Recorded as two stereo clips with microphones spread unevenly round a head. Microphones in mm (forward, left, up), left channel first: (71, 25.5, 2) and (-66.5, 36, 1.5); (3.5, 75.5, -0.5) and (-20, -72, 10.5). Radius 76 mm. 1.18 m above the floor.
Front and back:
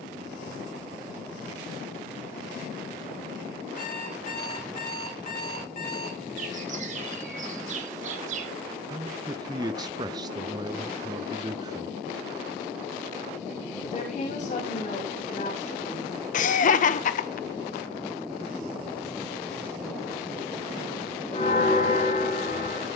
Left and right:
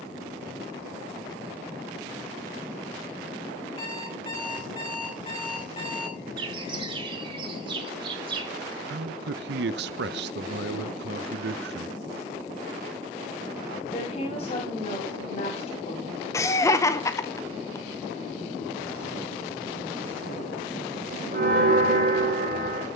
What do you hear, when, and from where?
3.8 s an alarm clock: 25° left, 5 m
6.4 s a bird: 150° right, 1.3 m
8.9 s a man speaking: 115° right, 0.7 m
13.8 s a woman speaking: 30° left, 6.5 m
16.3 s laughter: 15° left, 1.0 m
21.3 s a bell: 60° right, 3 m